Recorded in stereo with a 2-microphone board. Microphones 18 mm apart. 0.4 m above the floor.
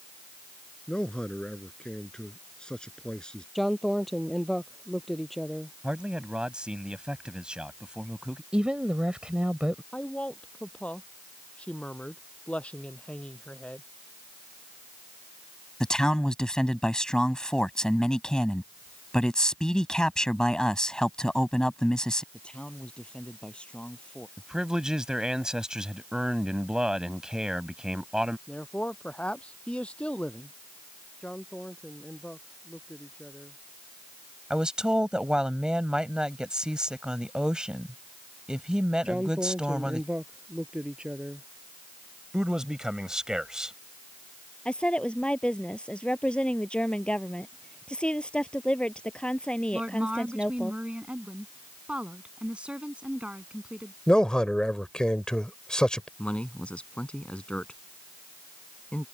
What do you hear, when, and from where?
0.9 s a man speaking: 45° left (ahead or behind)
3.5 s a woman speaking: 5° left (ahead or behind)
5.8 s a man speaking: 50° right (ahead or behind)
8.5 s a woman speaking: 55° right (ahead or behind)
9.9 s a woman speaking: 85° left
15.8 s a man speaking: 40° left (ahead or behind)
22.3 s a man speaking: 60° left (ahead or behind)
24.4 s a man speaking: 35° right (ahead or behind)
28.5 s a man speaking: 70° left (ahead or behind)
31.2 s a woman speaking: 55° left (ahead or behind)
34.5 s a woman speaking: 45° right (ahead or behind)
39.0 s a woman speaking: 55° right (ahead or behind)
42.3 s a man speaking: 30° right (ahead or behind)
44.6 s a woman speaking: 55° left (ahead or behind)
49.7 s a woman speaking: 70° right (ahead or behind)
54.1 s a man speaking: 40° left (ahead or behind)
56.2 s a man speaking: 75° left (ahead or behind)